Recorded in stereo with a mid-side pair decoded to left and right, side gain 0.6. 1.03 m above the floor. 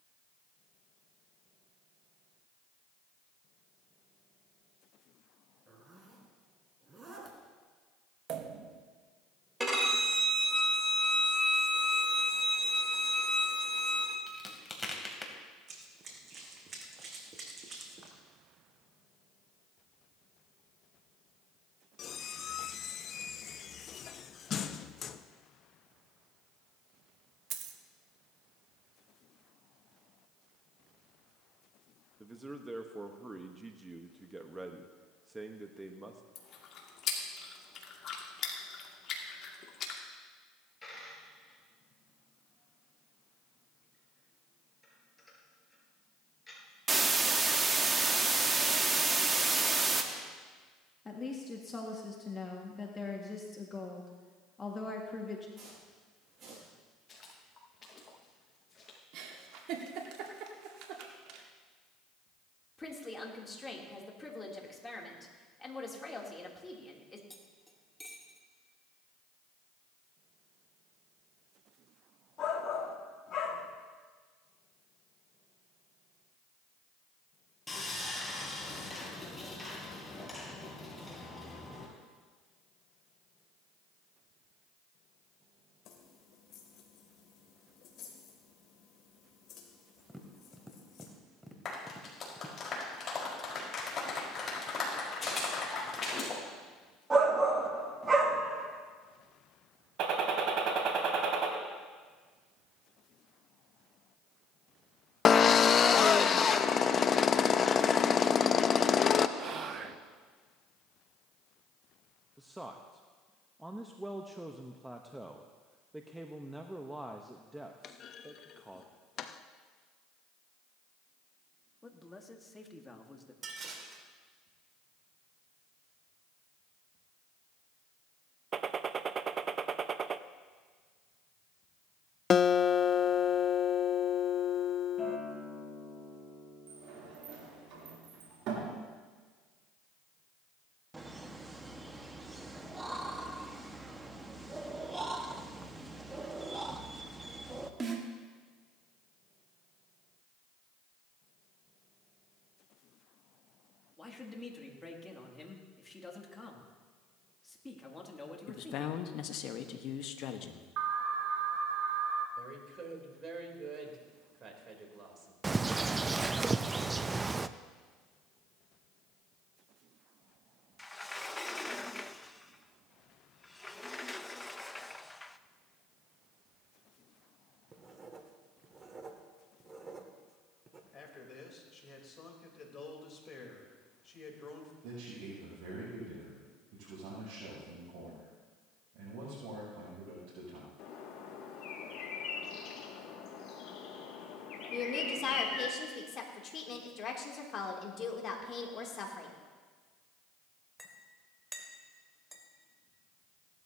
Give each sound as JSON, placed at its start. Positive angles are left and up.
{"t": 5.7, "sound": "a zipper", "azimuth_deg": -30, "distance_m": 3.0}
{"t": 8.3, "sound": "a pop", "azimuth_deg": -55, "distance_m": 1.0}
{"t": 9.6, "sound": "a violin", "azimuth_deg": -15, "distance_m": 3.5}
{"t": 14.3, "sound": "a crack", "azimuth_deg": 10, "distance_m": 3.0}
{"t": 15.7, "sound": "running footsteps", "azimuth_deg": -35, "distance_m": 3.5}
{"t": 22.0, "sound": "a squeak", "azimuth_deg": 45, "distance_m": 0.7}
{"t": 27.5, "sound": "a dropped coin", "azimuth_deg": -65, "distance_m": 1.1}
{"t": 32.2, "sound": "a man speaking", "azimuth_deg": -15, "distance_m": 1.1}
{"t": 36.4, "sound": "chewing", "azimuth_deg": 50, "distance_m": 2.5}
{"t": 40.8, "sound": "a dropped coin", "azimuth_deg": 10, "distance_m": 5.0}
{"t": 46.9, "sound": "a hiss", "azimuth_deg": -25, "distance_m": 1.2}
{"t": 51.0, "sound": "a woman speaking", "azimuth_deg": 25, "distance_m": 1.8}
{"t": 55.6, "sound": "footsteps", "azimuth_deg": -45, "distance_m": 7.0}
{"t": 57.1, "sound": "footsteps", "azimuth_deg": 30, "distance_m": 5.5}
{"t": 59.1, "sound": "a giggle", "azimuth_deg": -70, "distance_m": 1.8}
{"t": 62.8, "sound": "a woman speaking", "azimuth_deg": 15, "distance_m": 3.0}
{"t": 67.3, "sound": "cutlery clinking", "azimuth_deg": 5, "distance_m": 1.6}
{"t": 72.4, "sound": "a shout", "azimuth_deg": 50, "distance_m": 1.9}
{"t": 77.7, "sound": "sawing", "azimuth_deg": 15, "distance_m": 4.0}
{"t": 85.8, "sound": "keys jangling", "azimuth_deg": 55, "distance_m": 2.5}
{"t": 90.1, "sound": "tapping", "azimuth_deg": -5, "distance_m": 1.9}
{"t": 91.7, "sound": "a clap", "azimuth_deg": 35, "distance_m": 4.5}
{"t": 95.2, "sound": "footsteps", "azimuth_deg": 30, "distance_m": 6.0}
{"t": 97.1, "sound": "a shout", "azimuth_deg": -25, "distance_m": 2.5}
{"t": 100.0, "sound": "a gunshot", "azimuth_deg": -60, "distance_m": 2.5}
{"t": 105.2, "sound": "a drill", "azimuth_deg": 35, "distance_m": 0.6}
{"t": 109.4, "sound": "whispering", "azimuth_deg": -45, "distance_m": 0.9}
{"t": 112.4, "sound": "a man speaking", "azimuth_deg": -10, "distance_m": 0.9}
{"t": 117.8, "sound": "a clunk", "azimuth_deg": 50, "distance_m": 0.8}
{"t": 121.8, "sound": "a man speaking", "azimuth_deg": 15, "distance_m": 1.6}
{"t": 123.4, "sound": "dishes clattering", "azimuth_deg": -35, "distance_m": 2.0}
{"t": 128.5, "sound": "a gunshot", "azimuth_deg": -35, "distance_m": 0.6}
{"t": 132.3, "sound": "a guitar", "azimuth_deg": 35, "distance_m": 0.6}
{"t": 135.0, "sound": "a guitar", "azimuth_deg": 10, "distance_m": 7.0}
{"t": 136.7, "sound": "a sliding door", "azimuth_deg": -65, "distance_m": 3.0}
{"t": 140.9, "sound": "laughter", "azimuth_deg": -15, "distance_m": 1.4}
{"t": 147.8, "sound": "a snare drum", "azimuth_deg": -30, "distance_m": 1.8}
{"t": 154.0, "sound": "a man speaking", "azimuth_deg": 15, "distance_m": 2.5}
{"t": 158.5, "sound": "a man speaking", "azimuth_deg": 65, "distance_m": 1.2}
{"t": 160.8, "sound": "an alarm", "azimuth_deg": -70, "distance_m": 1.8}
{"t": 162.4, "sound": "a woman speaking", "azimuth_deg": -40, "distance_m": 3.5}
{"t": 165.4, "sound": "a bird", "azimuth_deg": -20, "distance_m": 0.5}
{"t": 170.8, "sound": "a sliding door", "azimuth_deg": 10, "distance_m": 0.6}
{"t": 177.7, "sound": "writing", "azimuth_deg": -30, "distance_m": 1.5}
{"t": 180.9, "sound": "a man speaking", "azimuth_deg": 35, "distance_m": 3.5}
{"t": 184.8, "sound": "a man speaking", "azimuth_deg": -70, "distance_m": 6.5}
{"t": 190.8, "sound": "a bird", "azimuth_deg": 70, "distance_m": 2.0}
{"t": 194.7, "sound": "a woman speaking", "azimuth_deg": 45, "distance_m": 3.0}
{"t": 200.8, "sound": "a clink", "azimuth_deg": -5, "distance_m": 2.0}